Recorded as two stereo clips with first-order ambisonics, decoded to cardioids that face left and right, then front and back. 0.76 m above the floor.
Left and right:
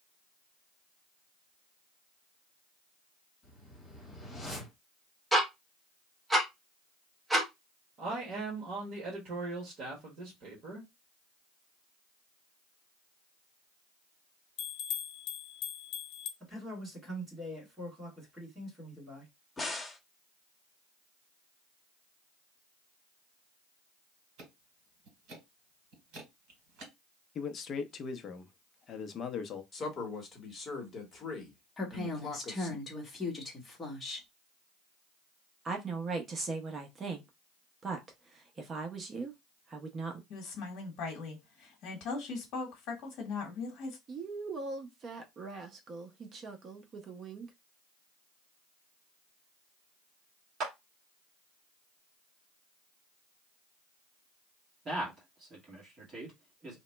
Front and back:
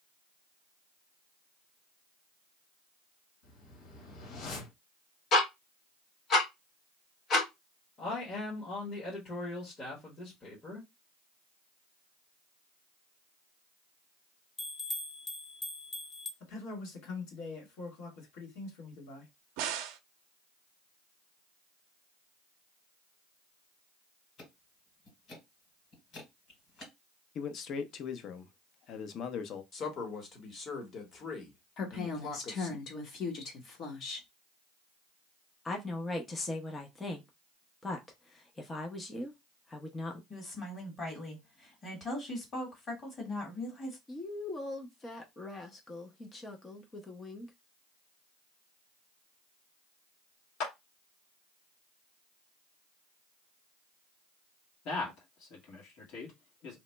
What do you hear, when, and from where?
3.4 s a whoosh: 10° left, 1.3 m
5.3 s ticking: 10° right, 0.8 m
8.0 s a man speaking: 60° right, 1.3 m
14.6 s a bell: 75° left, 0.6 m
16.4 s a man speaking: 10° right, 2 m
19.6 s a crack: 165° left, 0.5 m
24.4 s ticking: 60° right, 1.9 m
27.4 s a man speaking: 40° left, 0.6 m
29.7 s a man speaking: 35° left, 1.2 m
31.8 s a woman speaking: 20° left, 1.1 m
35.6 s a woman speaking: 60° right, 0.5 m
40.3 s a woman speaking: 65° left, 1.3 m
44.1 s a woman speaking: 60° right, 0.6 m
50.6 s a clap: 35° right, 1.0 m
54.9 s a man speaking: 25° right, 1.6 m